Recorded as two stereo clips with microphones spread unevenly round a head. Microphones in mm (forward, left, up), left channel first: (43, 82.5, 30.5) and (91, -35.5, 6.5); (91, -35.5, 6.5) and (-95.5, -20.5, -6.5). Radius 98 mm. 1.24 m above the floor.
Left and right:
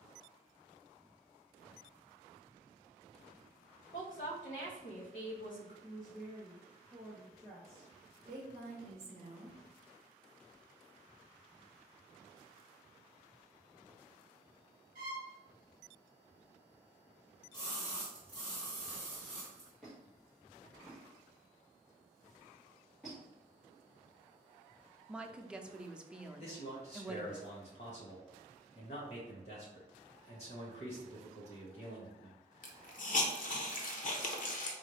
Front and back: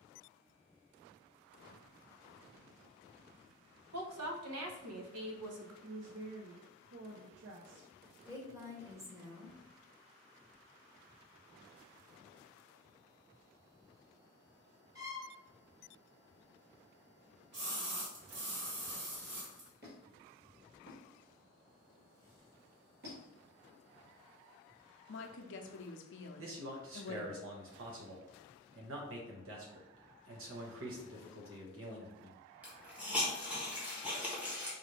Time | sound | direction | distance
3.9 | a woman speaking | 165° left | 0.9 m
5.8 | a woman speaking | 155° right | 0.6 m
8.3 | a woman speaking | 110° right | 1.1 m
14.9 | a violin | 115° right | 1.4 m
17.5 | a splash | 160° right | 1.5 m
19.8 | a squeak | 170° right | 1.8 m
25.1 | a woman speaking | 5° left | 0.6 m
26.4 | a man speaking | 165° left | 1.2 m
32.6 | a hiss | 95° left | 0.8 m